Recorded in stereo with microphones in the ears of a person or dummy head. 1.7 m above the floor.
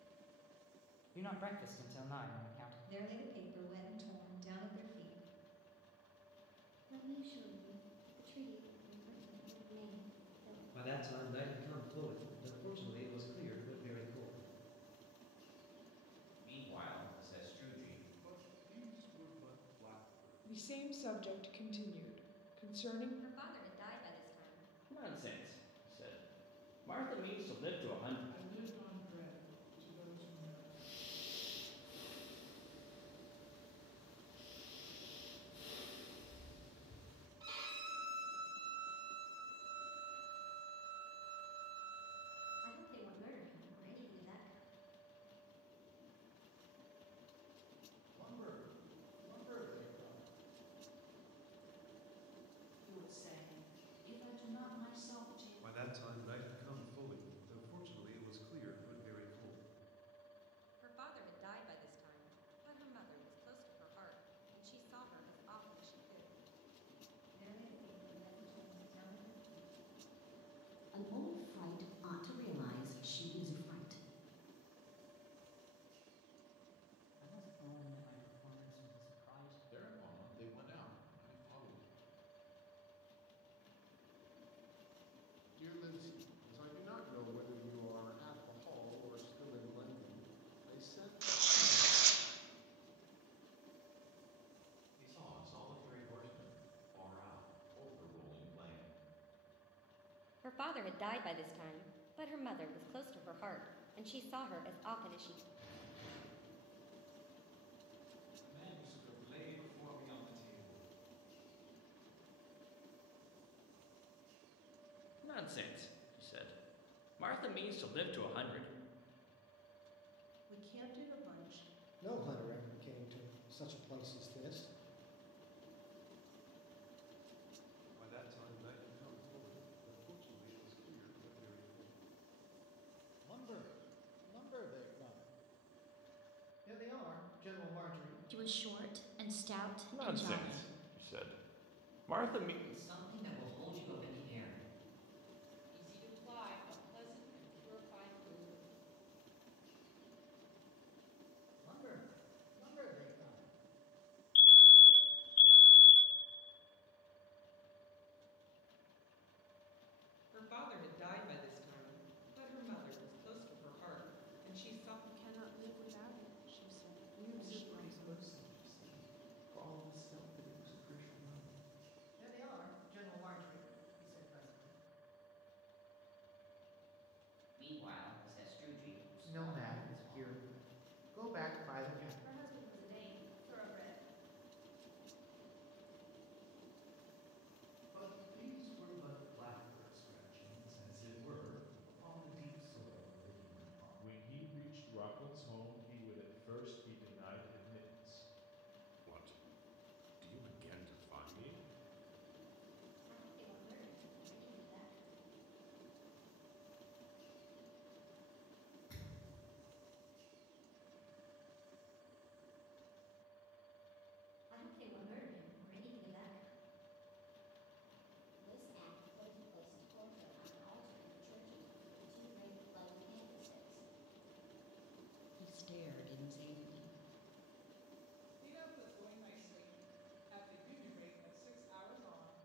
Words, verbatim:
Do not breakfast until nine on account of... There lay the paper, wet and torn, down at their feet. Let me show you the treaty with name. By that time, night had come fully, and unfortunately it was clear but very cold. Meanwhile, says Strugi, the same subject continued, concerning... Her father had died by this time. Nonsense, he said. Martha means to live to a hundred. I live on bread to those who know. I hope they won't murder him or anything of that kind. One bird. One bird, they thought. Lord saying, if I do not myself change... By that time, night had come fully, though fortunately it was clear but very cold. Her father had died by this time, but her mother was close to her heart, and she saw her as often as she could. An old fright ought to realize she is a fright. I was thrown into my performance with a surprise. Thereupon, they went out, and I followed them. Dear Lindsay, as I do not know whether you are at the hall or still in London, I sent... He saw a solitary horseman, far out, over the rolling plain. Her father had died by this time, but her mother was close to her heart, and she saw her as often as she... A man used to lay before me on the table. Nonsense, he said. Martha means to live to a hundred. We can't do a bunch. No hunter ever came to such a place as this. By that time, night had come forward, but fortunately it was clear but very cold. Lumber! Lumber, they cried. Here they are, General Marjorie. He was short and stout and Nonsense, he said. Martha means... something that will hold you up in the air. Easy to fly, a pleasant and purified food. Lumber! Lumber, they cried. Her father had died by this time, but her mother was close to her heart, and she felt we cannot live without it, she said. Music brings mercy, she said, for all the stuff that it was a Christian love. There they are, General Marjorie, he said presently. Meanwhile, says Strugi, no man is here. Go back by the gap. Her husband was a Dane, thoroughbred. But these were but blackbird scratchings, as it were, upon the deep soil of the human heart. When he reached Rockland's home, he would at first be denied admittance. What? Do you again defy me? I think they were murdered. I can do that. I hope they will murder him or anything of that kind. This act was in place to torture on an altar in the church with two great glowing candlesticks. He stared insanely. The up was going nicely. At the union rate at six hours on,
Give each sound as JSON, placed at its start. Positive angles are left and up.
{"t": 1.1, "sound": "a man speaking", "side_deg": 15, "distance_m": 0.8}
{"t": 2.9, "sound": "a woman speaking", "side_deg": -55, "distance_m": 1.5}
{"t": 6.9, "sound": "a woman speaking", "side_deg": -30, "distance_m": 0.5}
{"t": 10.7, "sound": "a man speaking", "side_deg": 50, "distance_m": 0.9}
{"t": 16.4, "sound": "a man speaking", "side_deg": 55, "distance_m": 1.7}
{"t": 18.2, "sound": "a man speaking", "side_deg": -45, "distance_m": 1.0}
{"t": 20.4, "sound": "a woman speaking", "side_deg": 35, "distance_m": 0.7}
{"t": 23.2, "sound": "a woman speaking", "side_deg": 80, "distance_m": 1.2}
{"t": 24.9, "sound": "a man speaking", "side_deg": 20, "distance_m": 0.7}
{"t": 28.3, "sound": "a woman speaking", "side_deg": 20, "distance_m": 2.0}
{"t": 30.7, "sound": "breathing", "side_deg": 60, "distance_m": 0.9}
{"t": 37.4, "sound": "a violin", "side_deg": -25, "distance_m": 0.8}
{"t": 42.6, "sound": "a woman speaking", "side_deg": 65, "distance_m": 0.9}
{"t": 48.1, "sound": "a man speaking", "side_deg": -50, "distance_m": 2.5}
{"t": 52.9, "sound": "a woman speaking", "side_deg": 15, "distance_m": 2.5}
{"t": 55.6, "sound": "a man speaking", "side_deg": -65, "distance_m": 0.9}
{"t": 60.8, "sound": "a woman speaking", "side_deg": -90, "distance_m": 0.8}
{"t": 67.3, "sound": "a woman speaking", "side_deg": 25, "distance_m": 3.0}
{"t": 70.9, "sound": "a woman speaking", "side_deg": 60, "distance_m": 0.9}
{"t": 77.2, "sound": "a man speaking", "side_deg": 80, "distance_m": 0.6}
{"t": 79.7, "sound": "a man speaking", "side_deg": 45, "distance_m": 1.3}
{"t": 85.6, "sound": "a man speaking", "side_deg": 70, "distance_m": 0.8}
{"t": 91.2, "sound": "tearing paper", "side_deg": -60, "distance_m": 0.7}
{"t": 95.0, "sound": "a man speaking", "side_deg": -20, "distance_m": 2.0}
{"t": 100.4, "sound": "a woman speaking", "side_deg": -5, "distance_m": 0.5}
{"t": 105.5, "sound": "a rattle", "side_deg": 20, "distance_m": 3.0}
{"t": 108.4, "sound": "a man speaking", "side_deg": -70, "distance_m": 2.5}
{"t": 115.2, "sound": "a man speaking", "side_deg": 50, "distance_m": 0.7}
{"t": 120.5, "sound": "a woman speaking", "side_deg": -80, "distance_m": 1.1}
{"t": 122.0, "sound": "a man speaking", "side_deg": 25, "distance_m": 1.0}
{"t": 128.0, "sound": "a man speaking", "side_deg": -25, "distance_m": 0.9}
{"t": 133.2, "sound": "a man speaking", "side_deg": 30, "distance_m": 0.6}
{"t": 136.7, "sound": "a man speaking", "side_deg": 10, "distance_m": 1.2}
{"t": 138.3, "sound": "a woman speaking", "side_deg": -60, "distance_m": 0.6}
{"t": 139.9, "sound": "a man speaking", "side_deg": -10, "distance_m": 0.5}
{"t": 142.6, "sound": "a man speaking", "side_deg": -40, "distance_m": 2.5}
{"t": 145.7, "sound": "a woman speaking", "side_deg": 0, "distance_m": 1.7}
{"t": 151.6, "sound": "a man speaking", "side_deg": 25, "distance_m": 1.8}
{"t": 154.3, "sound": "a fire alarm", "side_deg": 40, "distance_m": 0.5}
{"t": 160.3, "sound": "a woman speaking", "side_deg": 50, "distance_m": 1.2}
{"t": 165.1, "sound": "a woman speaking", "side_deg": -70, "distance_m": 0.6}
{"t": 167.2, "sound": "a woman speaking", "side_deg": -20, "distance_m": 0.6}
{"t": 172.2, "sound": "a man speaking", "side_deg": -5, "distance_m": 2.5}
{"t": 177.6, "sound": "a man speaking", "side_deg": -60, "distance_m": 3.0}
{"t": 179.2, "sound": "a man speaking", "side_deg": -10, "distance_m": 1.1}
{"t": 182.2, "sound": "a woman speaking", "side_deg": -70, "distance_m": 1.4}
{"t": 187.9, "sound": "a man speaking", "side_deg": -80, "distance_m": 2.5}
{"t": 194.0, "sound": "a man speaking", "side_deg": 50, "distance_m": 0.6}
{"t": 199.1, "sound": "a man speaking", "side_deg": -45, "distance_m": 0.6}
{"t": 203.1, "sound": "a woman speaking", "side_deg": -30, "distance_m": 1.4}
{"t": 208.9, "sound": "a thud", "side_deg": 10, "distance_m": 1.4}
{"t": 214.5, "sound": "a woman speaking", "side_deg": -35, "distance_m": 1.4}
{"t": 218.4, "sound": "a woman speaking", "side_deg": 70, "distance_m": 1.4}
{"t": 225.4, "sound": "a woman speaking", "side_deg": 65, "distance_m": 0.5}
{"t": 228.4, "sound": "a woman speaking", "side_deg": -30, "distance_m": 1.2}